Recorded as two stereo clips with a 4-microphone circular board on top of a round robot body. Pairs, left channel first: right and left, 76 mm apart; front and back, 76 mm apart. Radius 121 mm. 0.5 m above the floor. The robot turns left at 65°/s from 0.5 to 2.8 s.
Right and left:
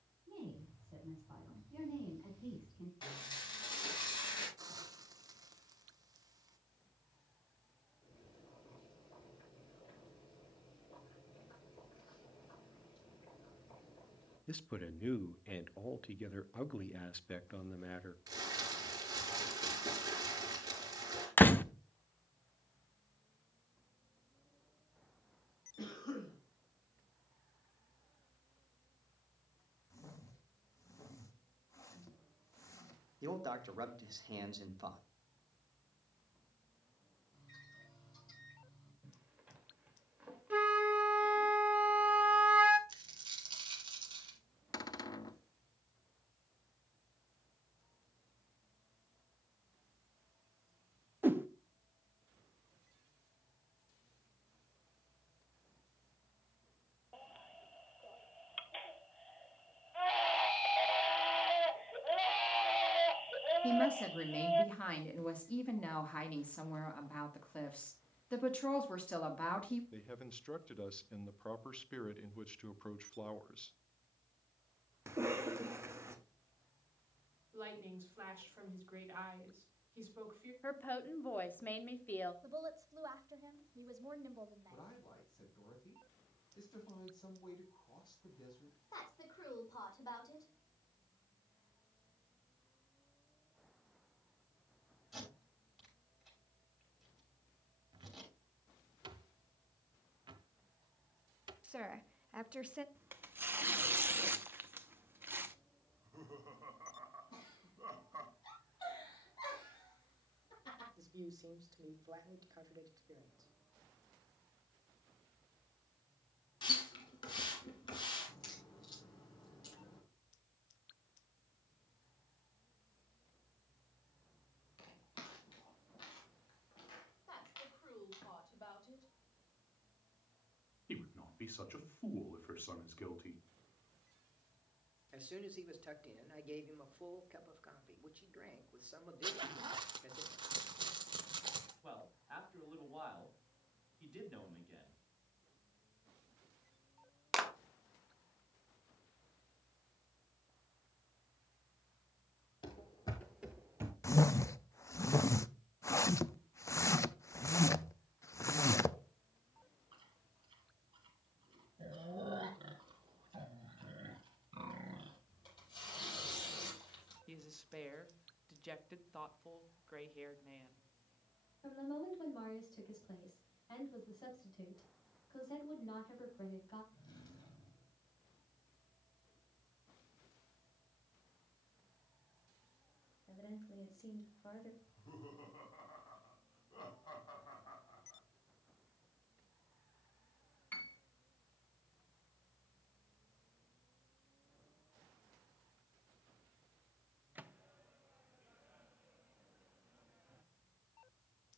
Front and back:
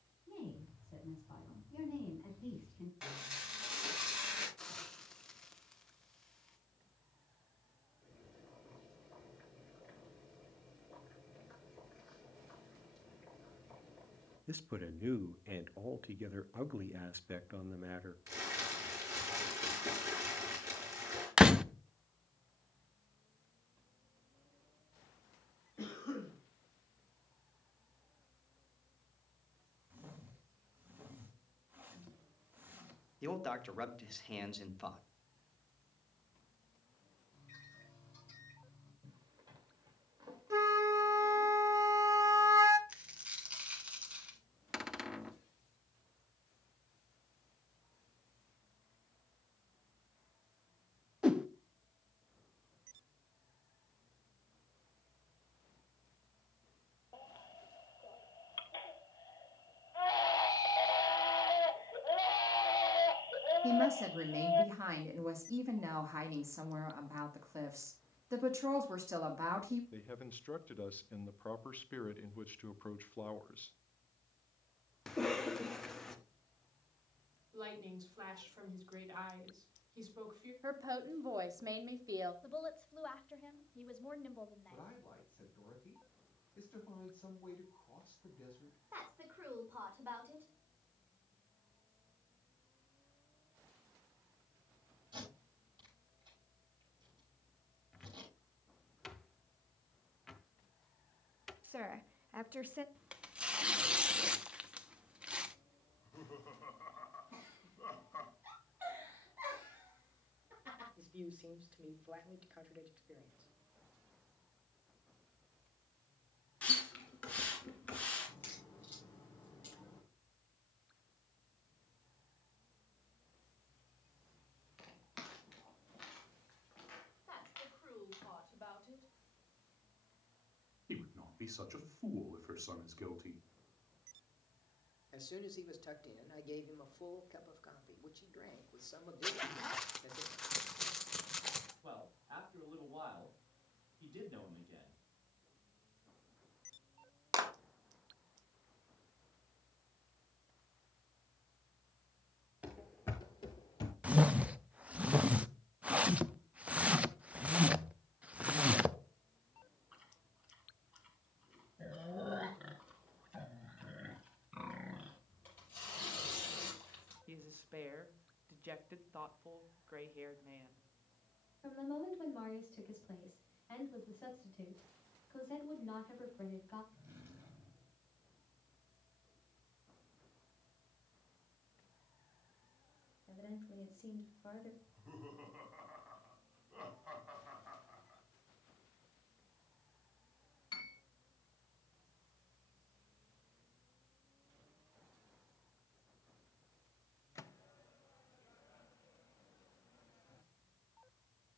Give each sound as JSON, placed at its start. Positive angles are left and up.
{"t": 0.3, "sound": "a woman speaking", "azimuth_deg": 75, "distance_m": 6.0}
{"t": 3.0, "sound": "dishes clattering", "azimuth_deg": -100, "distance_m": 5.0}
{"t": 4.6, "sound": "a hiss", "azimuth_deg": 80, "distance_m": 1.3}
{"t": 8.0, "sound": "boiling", "azimuth_deg": -85, "distance_m": 7.0}
{"t": 14.5, "sound": "a man speaking", "azimuth_deg": -155, "distance_m": 0.7}
{"t": 18.3, "sound": "crumpling", "azimuth_deg": 130, "distance_m": 5.0}
{"t": 21.4, "sound": "a door slam", "azimuth_deg": -115, "distance_m": 0.7}
{"t": 25.8, "sound": "a cough", "azimuth_deg": -60, "distance_m": 5.5}
{"t": 29.9, "sound": "a whoosh", "azimuth_deg": -125, "distance_m": 1.7}
{"t": 33.2, "sound": "a man speaking", "azimuth_deg": 80, "distance_m": 1.6}
{"t": 37.3, "sound": "a microwave", "azimuth_deg": -65, "distance_m": 6.5}
{"t": 39.0, "sound": "a zipper", "azimuth_deg": 160, "distance_m": 2.5}
{"t": 40.5, "sound": "a flute", "azimuth_deg": 155, "distance_m": 1.1}
{"t": 42.9, "sound": "a dropped coin", "azimuth_deg": 105, "distance_m": 0.9}
{"t": 44.7, "sound": "a cupboard door", "azimuth_deg": -100, "distance_m": 0.7}
{"t": 51.2, "sound": "a whoosh", "azimuth_deg": 115, "distance_m": 0.7}
{"t": 57.1, "sound": "a baby crying", "azimuth_deg": -5, "distance_m": 1.3}
{"t": 63.6, "sound": "a woman speaking", "azimuth_deg": -155, "distance_m": 1.5}
{"t": 69.9, "sound": "a man speaking", "azimuth_deg": -30, "distance_m": 0.9}
{"t": 75.1, "sound": "a cough", "azimuth_deg": 80, "distance_m": 1.4}
{"t": 77.5, "sound": "a woman speaking", "azimuth_deg": 150, "distance_m": 3.5}
{"t": 80.6, "sound": "a woman speaking", "azimuth_deg": -155, "distance_m": 1.3}
{"t": 82.4, "sound": "a woman speaking", "azimuth_deg": 70, "distance_m": 1.4}
{"t": 84.7, "sound": "a man speaking", "azimuth_deg": -70, "distance_m": 6.0}
{"t": 88.9, "sound": "a woman speaking", "azimuth_deg": -120, "distance_m": 3.0}
{"t": 95.1, "sound": "tape being pulled", "azimuth_deg": 175, "distance_m": 6.5}
{"t": 97.9, "sound": "a cupboard door", "azimuth_deg": 85, "distance_m": 0.8}
{"t": 101.6, "sound": "a woman speaking", "azimuth_deg": 145, "distance_m": 1.1}
{"t": 103.0, "sound": "tearing paper", "azimuth_deg": 115, "distance_m": 1.0}
{"t": 105.9, "sound": "laughter", "azimuth_deg": 50, "distance_m": 1.8}
{"t": 107.3, "sound": "a giggle", "azimuth_deg": -115, "distance_m": 4.5}
{"t": 111.0, "sound": "a man speaking", "azimuth_deg": 110, "distance_m": 2.5}
{"t": 116.6, "sound": "a splash", "azimuth_deg": -75, "distance_m": 2.5}
{"t": 118.3, "sound": "a crack", "azimuth_deg": -65, "distance_m": 6.0}
{"t": 124.8, "sound": "footsteps", "azimuth_deg": -95, "distance_m": 4.0}
{"t": 127.3, "sound": "a woman speaking", "azimuth_deg": -60, "distance_m": 4.0}
{"t": 130.9, "sound": "a man speaking", "azimuth_deg": -150, "distance_m": 2.0}
{"t": 135.1, "sound": "a man speaking", "azimuth_deg": 15, "distance_m": 1.6}
{"t": 139.2, "sound": "a zipper", "azimuth_deg": 80, "distance_m": 1.0}
{"t": 141.8, "sound": "a man speaking", "azimuth_deg": 170, "distance_m": 4.0}
{"t": 147.3, "sound": "a clap", "azimuth_deg": 175, "distance_m": 1.7}
{"t": 152.6, "sound": "running footsteps", "azimuth_deg": -110, "distance_m": 0.7}
{"t": 154.0, "sound": "a whoosh", "azimuth_deg": -115, "distance_m": 0.5}
{"t": 159.9, "sound": "chewing", "azimuth_deg": 100, "distance_m": 1.3}
{"t": 165.3, "sound": "tearing paper", "azimuth_deg": -65, "distance_m": 6.5}
{"t": 167.3, "sound": "a woman speaking", "azimuth_deg": 170, "distance_m": 1.2}
{"t": 171.6, "sound": "a woman speaking", "azimuth_deg": -65, "distance_m": 6.0}
{"t": 176.9, "sound": "a drawer", "azimuth_deg": -120, "distance_m": 5.0}
{"t": 183.3, "sound": "a woman speaking", "azimuth_deg": -50, "distance_m": 4.0}
{"t": 184.8, "sound": "laughter", "azimuth_deg": -105, "distance_m": 4.0}
{"t": 190.7, "sound": "a piano", "azimuth_deg": -25, "distance_m": 1.9}
{"t": 197.3, "sound": "a microwave", "azimuth_deg": 30, "distance_m": 0.6}